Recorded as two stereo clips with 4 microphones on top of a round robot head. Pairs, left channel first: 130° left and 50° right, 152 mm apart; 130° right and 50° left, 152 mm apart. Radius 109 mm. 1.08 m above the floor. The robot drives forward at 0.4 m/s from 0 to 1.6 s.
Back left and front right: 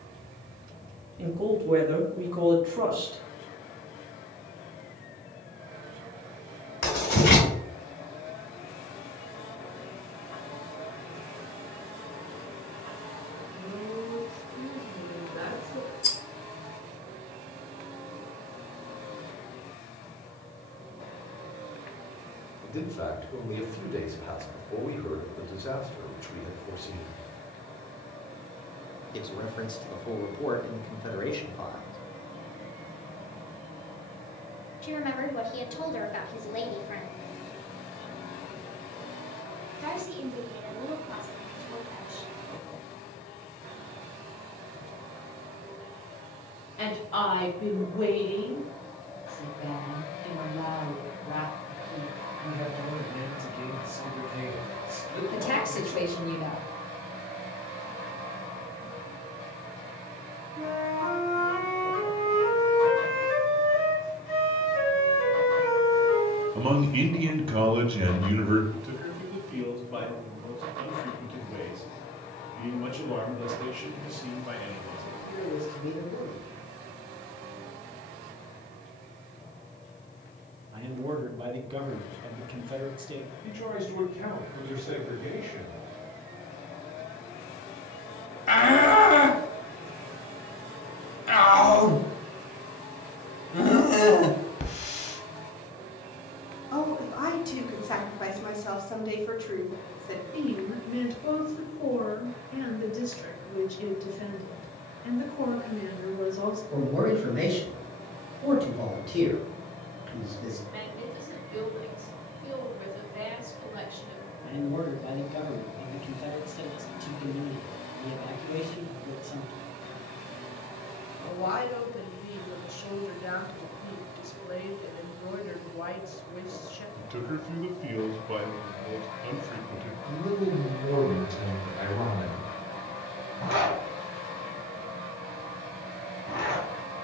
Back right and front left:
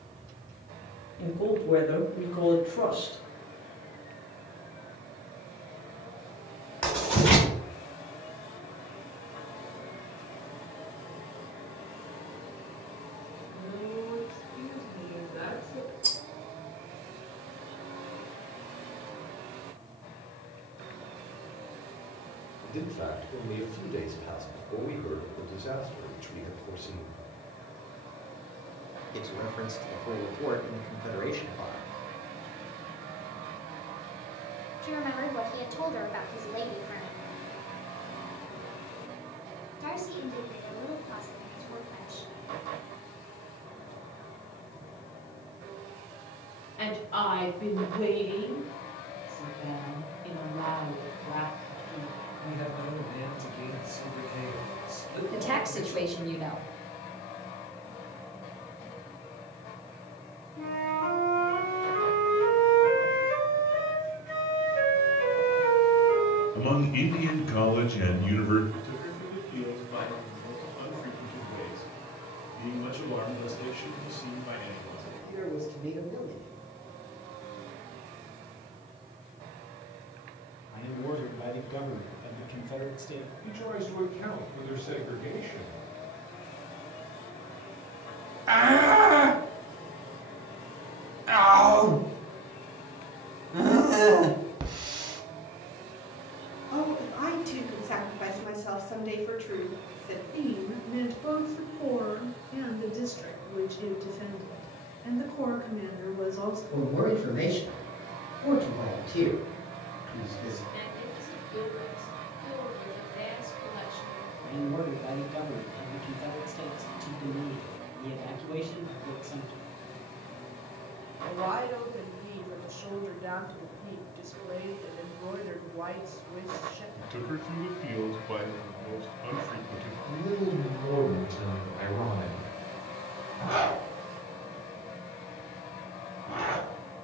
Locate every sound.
1.2 s a woman speaking: 95° right, 0.7 m; by 3.2 s 110° right, 0.8 m
6.8 s writing: 145° left, 1.4 m
13.5 s a woman speaking: 120° right, 1.4 m
16.0 s a rattle: 125° left, 0.5 m
22.6 s a man speaking: 160° right, 1.1 m
29.1 s a man speaking: 175° left, 0.6 m
34.8 s a woman speaking: 160° left, 0.7 m
39.8 s a woman speaking: 130° right, 1.5 m
46.8 s a woman speaking: straight behind, 0.9 m
52.4 s a man speaking: 125° right, 1.3 m
55.3 s a woman speaking: 135° left, 1.2 m
60.6 s a flute: 120° right, 1.3 m
66.5 s a man speaking: 105° right, 0.6 m
68.7 s a man speaking: 135° right, 1.3 m
75.0 s a man speaking: 125° left, 0.8 m
80.7 s a man speaking: 85° right, 0.7 m
83.4 s a man speaking: 175° left, 1.2 m
88.5 s a shout: 115° left, 0.6 m
94.6 s a hiss: 105° left, 0.6 m
96.7 s a woman speaking: 170° right, 0.9 m
100.3 s a woman speaking: 160° left, 1.2 m
106.7 s a man speaking: 135° right, 1.2 m
110.7 s a woman speaking: 125° right, 1.2 m
114.4 s a man speaking: 135° left, 1.2 m
121.2 s a woman speaking: 120° left, 0.7 m
127.0 s a man speaking: 35° right, 0.5 m
130.0 s a man speaking: 165° right, 1.2 m
133.4 s a zipper: 150° left, 1.3 m